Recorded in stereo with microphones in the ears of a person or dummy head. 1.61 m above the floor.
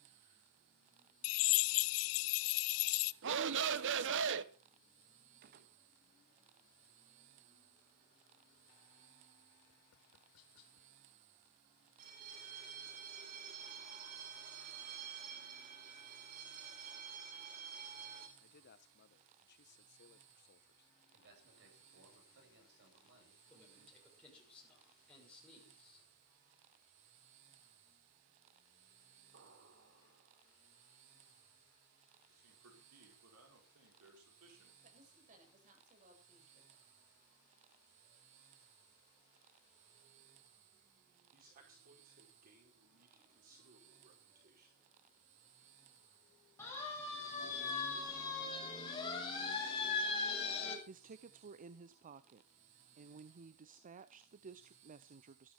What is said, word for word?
Un, dos, tres, ¡eh! I did ask Mother, and she said sailors were soldiers. Investment takes the form of putting in a sum of money. The women take a pinch of snuff and sneeze. Seem pretty deep, but I don't think they're sufficient. But Mister Bennet was not so well pleased with them. These exploits have gained me a considerable reputation. His tickets were in his pocket, and when he dispatched the district messenger to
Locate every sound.
1.2 s a drill: 70° left (ahead or behind), 0.5 m
3.2 s a shout: 60° right (ahead or behind), 1.4 m
5.4 s a gunshot: 45° right (ahead or behind), 1.1 m
9.7 s tapping: 80° left, 0.7 m
12.0 s a bell: 45° right (ahead or behind), 1.7 m
18.4 s a man speaking: 50° left (ahead or behind), 1.4 m
21.1 s a man speaking: 55° right (ahead or behind), 9 m
23.5 s a man speaking: 10° left (ahead or behind), 6.5 m
29.3 s an explosion: 55° right (ahead or behind), 3.5 m
32.3 s a man speaking: 80° right, 6 m
34.8 s a woman speaking: 35° right (ahead or behind), 8 m
41.3 s a man speaking: 45° right (ahead or behind), 5 m
46.6 s a siren: 10° left (ahead or behind), 6.5 m; by 50.8 s 30° left (ahead or behind), 6.5 m
50.9 s a woman speaking: 40° right (ahead or behind), 0.7 m